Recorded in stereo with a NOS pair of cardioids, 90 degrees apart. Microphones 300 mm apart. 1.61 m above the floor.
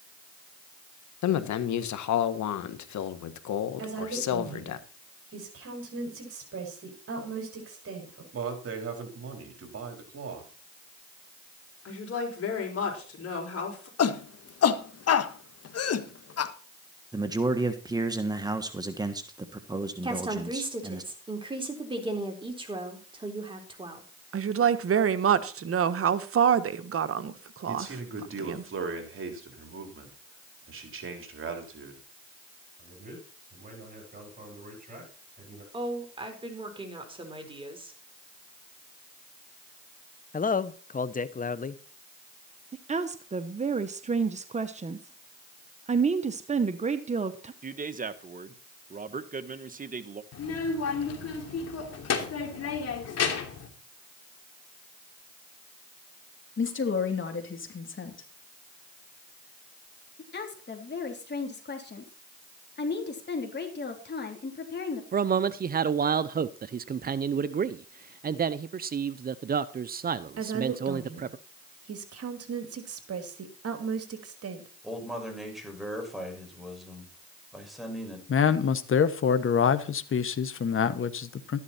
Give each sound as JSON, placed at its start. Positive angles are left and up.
{"t": 1.2, "sound": "a man speaking", "azimuth_deg": 70, "distance_m": 1.5}
{"t": 3.8, "sound": "a woman speaking", "azimuth_deg": -45, "distance_m": 6.0}
{"t": 8.3, "sound": "a man speaking", "azimuth_deg": -50, "distance_m": 4.0}
{"t": 11.8, "sound": "a woman speaking", "azimuth_deg": 50, "distance_m": 6.0}
{"t": 14.0, "sound": "a shout", "azimuth_deg": 55, "distance_m": 1.5}
{"t": 17.1, "sound": "a man speaking", "azimuth_deg": -15, "distance_m": 1.3}
{"t": 20.0, "sound": "a woman speaking", "azimuth_deg": -15, "distance_m": 4.0}
{"t": 24.3, "sound": "a woman speaking", "azimuth_deg": -50, "distance_m": 1.3}
{"t": 27.7, "sound": "a man speaking", "azimuth_deg": -40, "distance_m": 3.5}
{"t": 32.8, "sound": "a man speaking", "azimuth_deg": -30, "distance_m": 9.0}
{"t": 35.7, "sound": "a woman speaking", "azimuth_deg": -15, "distance_m": 4.5}
{"t": 40.3, "sound": "a man speaking", "azimuth_deg": 25, "distance_m": 1.0}
{"t": 42.7, "sound": "a woman speaking", "azimuth_deg": -25, "distance_m": 1.2}
{"t": 47.6, "sound": "a man speaking", "azimuth_deg": -25, "distance_m": 1.5}
{"t": 50.3, "sound": "a child speaking", "azimuth_deg": 60, "distance_m": 3.0}
{"t": 56.6, "sound": "a woman speaking", "azimuth_deg": 40, "distance_m": 3.0}
{"t": 60.2, "sound": "a woman speaking", "azimuth_deg": 35, "distance_m": 3.5}
{"t": 65.1, "sound": "a man speaking", "azimuth_deg": -30, "distance_m": 0.6}
{"t": 70.4, "sound": "a woman speaking", "azimuth_deg": -50, "distance_m": 2.5}
{"t": 74.8, "sound": "a man speaking", "azimuth_deg": 0, "distance_m": 6.0}
{"t": 78.3, "sound": "a man speaking", "azimuth_deg": 45, "distance_m": 1.3}